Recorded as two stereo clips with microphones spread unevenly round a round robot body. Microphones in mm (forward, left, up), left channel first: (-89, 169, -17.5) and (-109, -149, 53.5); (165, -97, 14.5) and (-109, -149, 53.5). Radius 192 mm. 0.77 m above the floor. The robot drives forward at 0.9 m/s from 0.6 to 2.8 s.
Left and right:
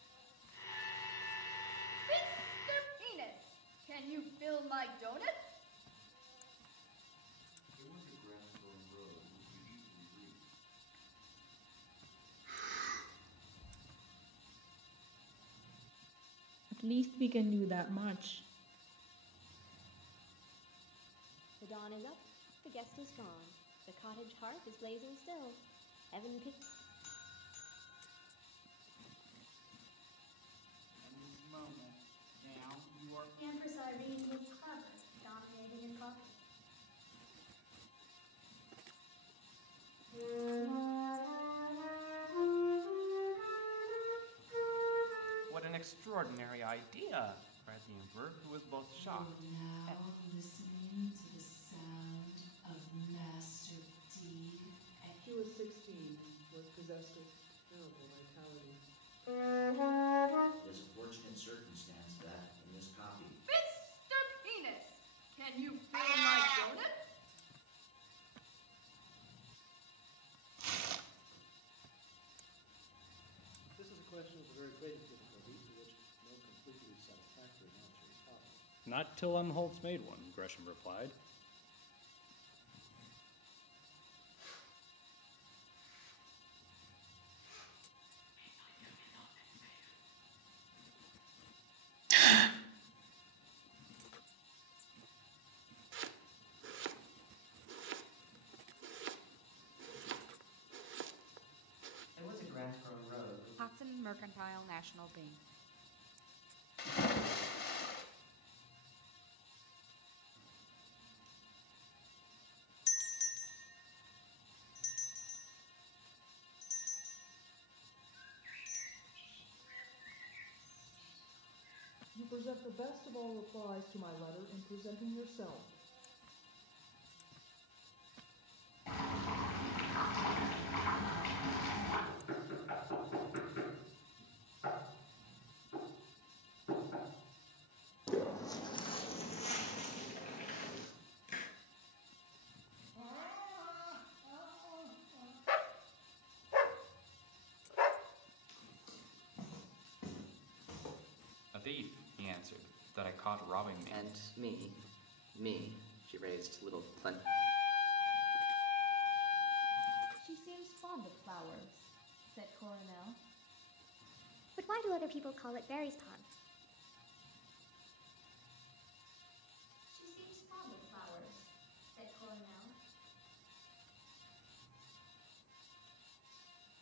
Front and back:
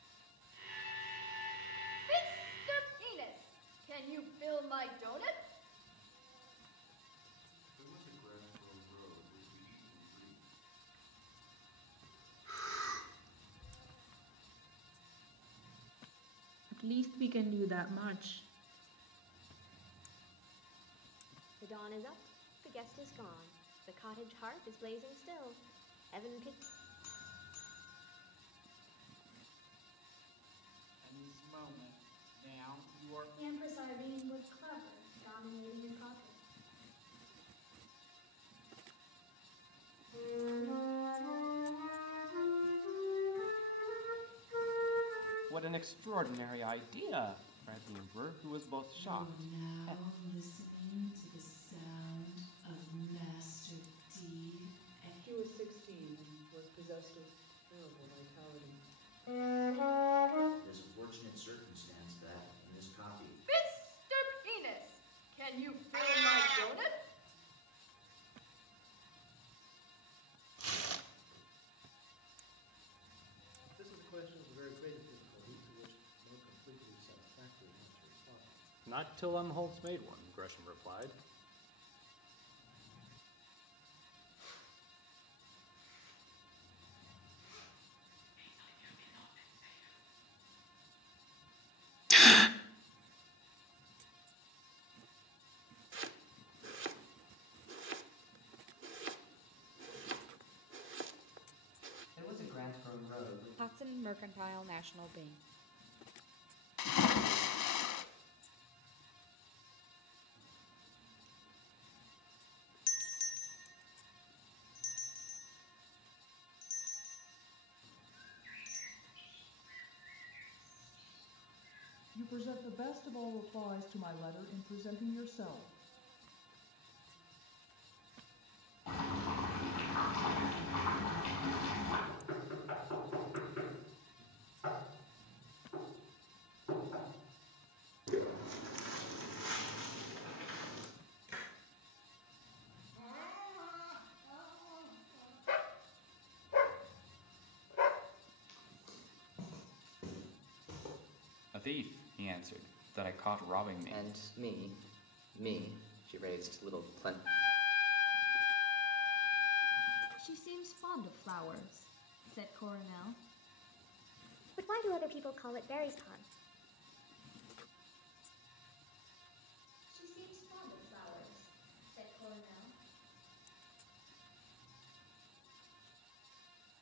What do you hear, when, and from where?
0.7 s a trumpet: 60° left, 6 m; by 2.0 s 70° left, 5.5 m
2.1 s a shout: 155° right, 1.7 m; by 5.4 s 160° right, 2.5 m
7.8 s a man speaking: 140° left, 8 m
10.9 s breathing: 145° right, 2 m
13.6 s a thud: 100° left, 8.5 m
16.7 s a woman speaking: 170° right, 0.7 m
21.6 s a woman speaking: 85° left, 0.7 m
26.6 s a buzzer: 65° left, 3.5 m
31.0 s a woman speaking: 130° right, 2.0 m
33.4 s a woman speaking: 115° left, 4 m
40.1 s a flute: 170° left, 6.5 m
45.5 s a man speaking: 90° right, 0.9 m
49.0 s a woman speaking: 70° left, 6 m
55.2 s a woman speaking: 145° right, 2 m
59.3 s a flute: 50° left, 0.8 m
60.6 s a man speaking: 160° left, 8 m
63.5 s a shout: 140° right, 2 m
65.9 s a cat meowing: 120° right, 0.7 m
70.6 s tearing paper: 135° right, 1.0 m
73.8 s a man speaking: 150° left, 2 m
78.9 s a man speaking: 110° left, 0.5 m
84.4 s keys jangling: 95° left, 7 m
88.4 s whispering: 80° left, 4.5 m
92.1 s a gasp: 80° right, 0.7 m
95.9 s chopping: 135° right, 0.7 m
102.2 s a man speaking: 90° left, 5 m
103.6 s a woman speaking: 100° right, 0.5 m
106.8 s a splash: 30° left, 0.7 m
112.9 s a doorbell: 55° left, 1.7 m
118.1 s a bird: 155° left, 8.5 m
122.2 s a woman speaking: 45° left, 0.8 m
128.9 s boiling: 60° left, 5 m
132.1 s knocking: 140° left, 7.5 m
138.1 s footsteps: 175° right, 1.1 m; by 140.9 s 155° left, 3.5 m
141.3 s a hiss: 100° left, 0.8 m
142.9 s crying: 170° right, 3.5 m
145.5 s a dog barking: 70° left, 0.6 m
148.5 s footsteps: 100° left, 5 m; by 151.4 s 125° left, 4 m
151.5 s a man speaking: 115° right, 1.3 m
153.9 s a man speaking: 145° right, 1.6 m
157.2 s a trumpet: 50° left, 1.5 m
160.2 s a woman speaking: 5° left, 0.6 m
164.6 s a woman speaking: 45° left, 0.5 m
169.9 s a woman speaking: 60° left, 4.5 m